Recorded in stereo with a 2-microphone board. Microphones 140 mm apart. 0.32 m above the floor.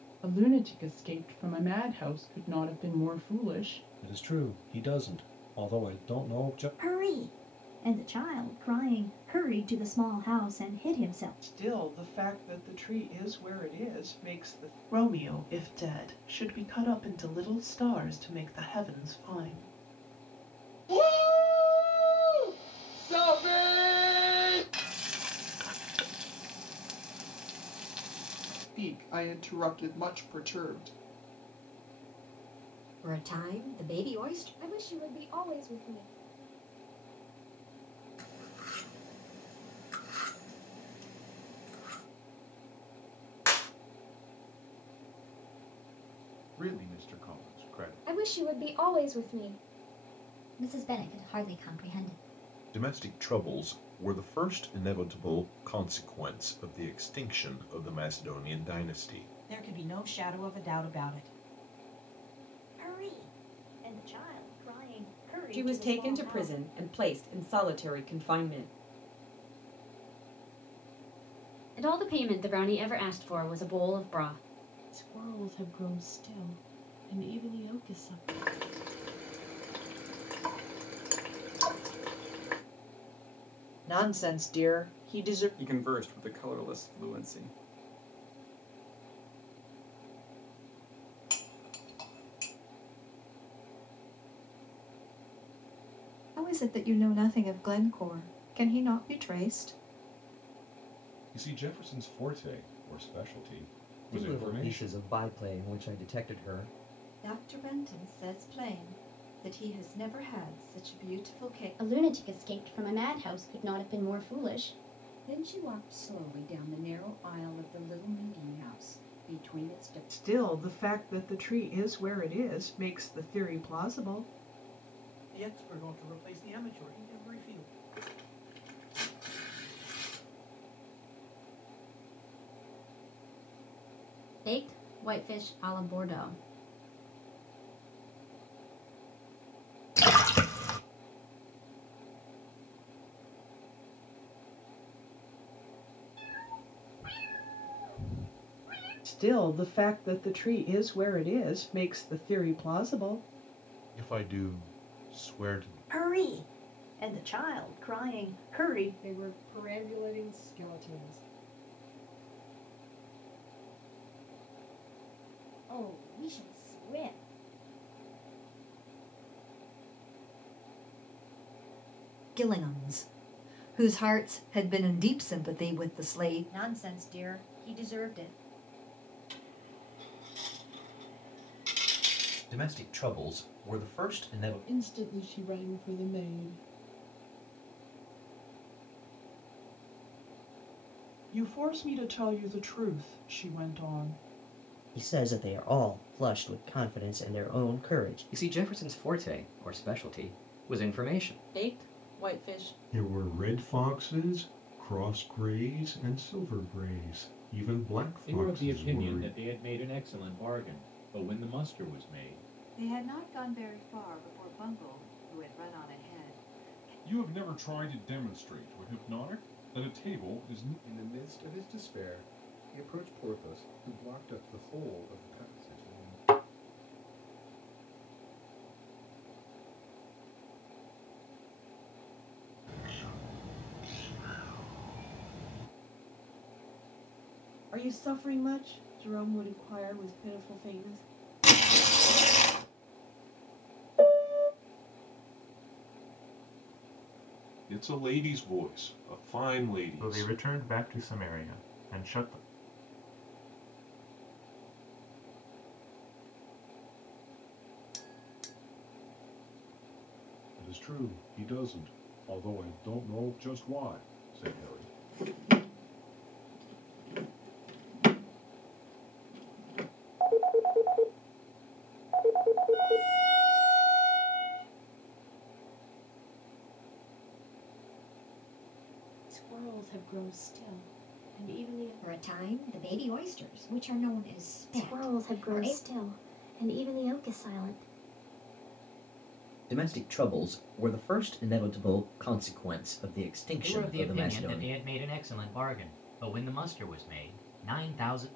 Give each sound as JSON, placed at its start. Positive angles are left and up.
{"t": 0.2, "sound": "a woman speaking", "side_deg": -15, "distance_m": 1.1}
{"t": 4.0, "sound": "a man speaking", "side_deg": 45, "distance_m": 1.4}
{"t": 6.8, "sound": "a woman speaking", "side_deg": -20, "distance_m": 1.9}
{"t": 11.4, "sound": "a woman speaking", "side_deg": -45, "distance_m": 1.9}
{"t": 14.9, "sound": "a woman speaking", "side_deg": 20, "distance_m": 2.5}
{"t": 20.9, "sound": "a shout", "side_deg": 45, "distance_m": 1.5}
{"t": 24.7, "sound": "frying", "side_deg": -5, "distance_m": 0.6}
{"t": 28.8, "sound": "a woman speaking", "side_deg": 35, "distance_m": 1.7}
{"t": 33.0, "sound": "a woman speaking", "side_deg": -30, "distance_m": 1.8}
{"t": 34.6, "sound": "a woman speaking", "side_deg": -30, "distance_m": 1.1}
{"t": 38.2, "sound": "cutlery clinking", "side_deg": 20, "distance_m": 2.5}
{"t": 43.5, "sound": "a clap", "side_deg": 15, "distance_m": 0.8}
{"t": 46.6, "sound": "a man speaking", "side_deg": -15, "distance_m": 1.1}
{"t": 48.1, "sound": "a woman speaking", "side_deg": -35, "distance_m": 1.2}
{"t": 50.6, "sound": "a woman speaking", "side_deg": 20, "distance_m": 2.5}
{"t": 52.7, "sound": "a man speaking", "side_deg": 15, "distance_m": 1.0}
{"t": 59.5, "sound": "a man speaking", "side_deg": 30, "distance_m": 2.5}
{"t": 62.8, "sound": "a woman speaking", "side_deg": -50, "distance_m": 2.0}
{"t": 65.5, "sound": "a woman speaking", "side_deg": -45, "distance_m": 1.6}
{"t": 71.8, "sound": "a woman speaking", "side_deg": 10, "distance_m": 1.5}
{"t": 74.9, "sound": "a woman speaking", "side_deg": 40, "distance_m": 1.6}
{"t": 78.3, "sound": "a running tap", "side_deg": -10, "distance_m": 0.7}
{"t": 83.9, "sound": "a woman speaking", "side_deg": 25, "distance_m": 0.9}
{"t": 85.6, "sound": "a man speaking", "side_deg": -20, "distance_m": 1.0}
{"t": 91.3, "sound": "cutlery clinking", "side_deg": 25, "distance_m": 0.6}
{"t": 96.4, "sound": "a woman speaking", "side_deg": -30, "distance_m": 1.2}
{"t": 101.3, "sound": "a man speaking", "side_deg": 45, "distance_m": 2.5}
{"t": 104.1, "sound": "a man speaking", "side_deg": 25, "distance_m": 1.3}
{"t": 107.2, "sound": "a woman speaking", "side_deg": 35, "distance_m": 2.0}
{"t": 111.8, "sound": "a woman speaking", "side_deg": -30, "distance_m": 1.5}
{"t": 115.3, "sound": "a woman speaking", "side_deg": -50, "distance_m": 1.5}
{"t": 120.1, "sound": "a woman speaking", "side_deg": 15, "distance_m": 2.5}
{"t": 125.3, "sound": "a man speaking", "side_deg": 10, "distance_m": 2.0}
{"t": 127.9, "sound": "tearing paper", "side_deg": 30, "distance_m": 2.0}
{"t": 134.4, "sound": "a woman speaking", "side_deg": 20, "distance_m": 1.4}
{"t": 140.0, "sound": "a splash", "side_deg": 20, "distance_m": 0.6}
{"t": 146.2, "sound": "a cat meowing", "side_deg": 35, "distance_m": 1.9}
{"t": 149.1, "sound": "a woman speaking", "side_deg": 30, "distance_m": 1.6}
{"t": 153.9, "sound": "a man speaking", "side_deg": 5, "distance_m": 1.1}
{"t": 155.9, "sound": "a woman speaking", "side_deg": 10, "distance_m": 1.9}
{"t": 159.0, "sound": "a woman speaking", "side_deg": 55, "distance_m": 2.0}
{"t": 165.7, "sound": "a woman speaking", "side_deg": 30, "distance_m": 1.8}
{"t": 172.4, "sound": "a woman speaking", "side_deg": -5, "distance_m": 1.1}
{"t": 176.5, "sound": "a woman speaking", "side_deg": -5, "distance_m": 1.9}
{"t": 179.3, "sound": "a dropped coin", "side_deg": -55, "distance_m": 1.3}
{"t": 182.5, "sound": "a man speaking", "side_deg": 15, "distance_m": 2.5}
{"t": 184.7, "sound": "a woman speaking", "side_deg": 45, "distance_m": 1.4}
{"t": 191.3, "sound": "a woman speaking", "side_deg": -55, "distance_m": 2.0}
{"t": 194.9, "sound": "a man speaking", "side_deg": 35, "distance_m": 1.2}
{"t": 198.3, "sound": "a man speaking", "side_deg": 5, "distance_m": 1.2}
{"t": 201.5, "sound": "a woman speaking", "side_deg": 25, "distance_m": 1.0}
{"t": 202.9, "sound": "a man speaking", "side_deg": 15, "distance_m": 2.5}
{"t": 208.3, "sound": "a man speaking", "side_deg": -35, "distance_m": 1.1}
{"t": 212.8, "sound": "a woman speaking", "side_deg": 20, "distance_m": 2.0}
{"t": 217.1, "sound": "a man speaking", "side_deg": 40, "distance_m": 2.0}
{"t": 220.8, "sound": "a man speaking", "side_deg": -45, "distance_m": 1.6}
{"t": 226.3, "sound": "a thud", "side_deg": 15, "distance_m": 2.0}
{"t": 232.7, "sound": "a bird", "side_deg": -10, "distance_m": 1.7}
{"t": 237.7, "sound": "a woman speaking", "side_deg": -25, "distance_m": 1.5}
{"t": 241.4, "sound": "tearing paper", "side_deg": 50, "distance_m": 0.6}
{"t": 244.0, "sound": "a piano", "side_deg": -25, "distance_m": 1.1}
{"t": 247.7, "sound": "a man speaking", "side_deg": 35, "distance_m": 1.5}
{"t": 250.0, "sound": "a man speaking", "side_deg": 20, "distance_m": 2.5}
{"t": 257.9, "sound": "a bell", "side_deg": 0, "distance_m": 0.9}
{"t": 260.6, "sound": "a man speaking", "side_deg": 10, "distance_m": 1.7}
{"t": 264.4, "sound": "a drawer", "side_deg": -65, "distance_m": 0.9}
{"t": 270.2, "sound": "a phone ringing", "side_deg": -60, "distance_m": 1.0}
{"t": 272.7, "sound": "a violin", "side_deg": 10, "distance_m": 1.9}
{"t": 279.3, "sound": "a woman speaking", "side_deg": 55, "distance_m": 2.0}
{"t": 282.0, "sound": "a woman speaking", "side_deg": 50, "distance_m": 2.0}
{"t": 284.7, "sound": "a woman speaking", "side_deg": -20, "distance_m": 1.2}
{"t": 289.7, "sound": "a man speaking", "side_deg": 15, "distance_m": 1.1}
{"t": 293.6, "sound": "a man speaking", "side_deg": 15, "distance_m": 2.5}